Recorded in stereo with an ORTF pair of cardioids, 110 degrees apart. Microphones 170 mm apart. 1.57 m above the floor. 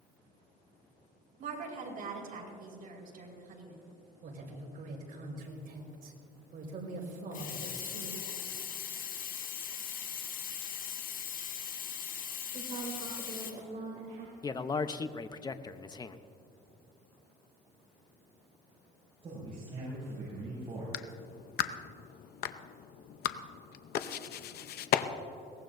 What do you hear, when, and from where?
1.4 s a woman speaking: 55° right, 4.5 m
4.2 s a woman speaking: 55° right, 5 m
7.3 s a running tap: 60° left, 1.9 m
12.5 s a woman speaking: 45° right, 3.5 m
14.4 s a man speaking: 25° left, 0.8 m
19.2 s a man speaking: 35° right, 6.5 m
20.9 s a clap: 65° left, 0.8 m